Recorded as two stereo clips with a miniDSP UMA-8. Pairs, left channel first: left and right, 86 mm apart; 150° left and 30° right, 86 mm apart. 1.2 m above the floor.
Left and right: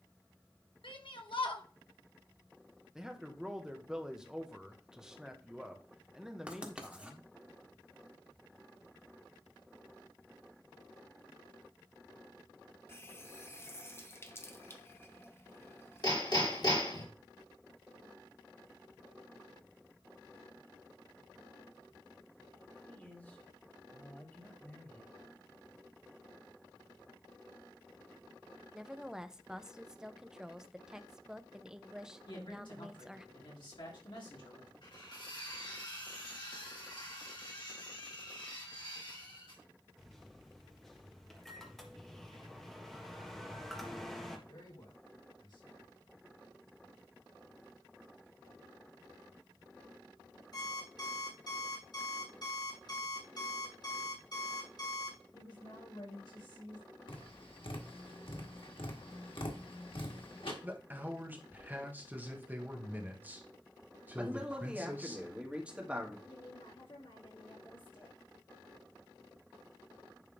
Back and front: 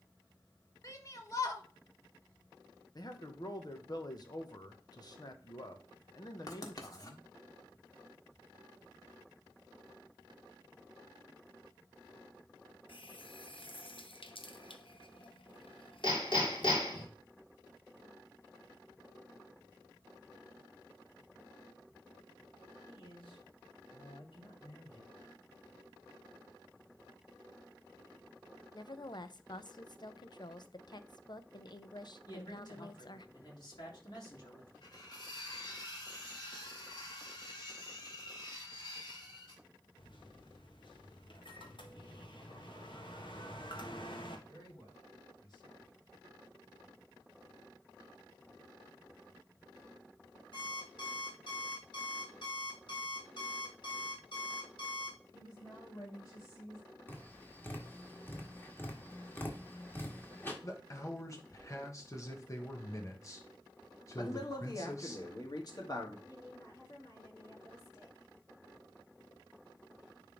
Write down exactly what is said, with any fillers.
Leave me alone! They have to roll their bellies over to snap you up. And in the meantime... Nevertheless, Boston still controls the textbook in English and nominates our... and then dispatch the messenger with it. Very well. It is now ready to seize... The hours passed as if they were minutes. Till in the middle princess... of the afternoon, we reached the boundary. You need not have reminded me of this day.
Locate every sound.
0.8 s a shout: 100° left, 1.5 m
3.0 s a man speaking: 175° right, 1.3 m
6.5 s writing: 165° right, 1.5 m
12.9 s a running tap: 150° left, 0.8 m
16.0 s hammering: 125° left, 3 m
22.9 s a man speaking: 155° left, 2.5 m
28.7 s a woman speaking: 175° right, 0.6 m
32.3 s a man speaking: 115° left, 3 m
34.8 s cutlery clinking: 115° left, 2.5 m
40.0 s a microwave: 175° left, 1.5 m
44.5 s a man speaking: 115° left, 4 m
50.5 s an alarm clock: 130° left, 3 m
55.3 s a woman speaking: 110° left, 4.5 m
57.1 s tapping: 85° left, 1.7 m
60.6 s a man speaking: 160° right, 1.7 m
64.2 s a man speaking: 165° right, 1.9 m
66.3 s a woman speaking: 100° left, 3 m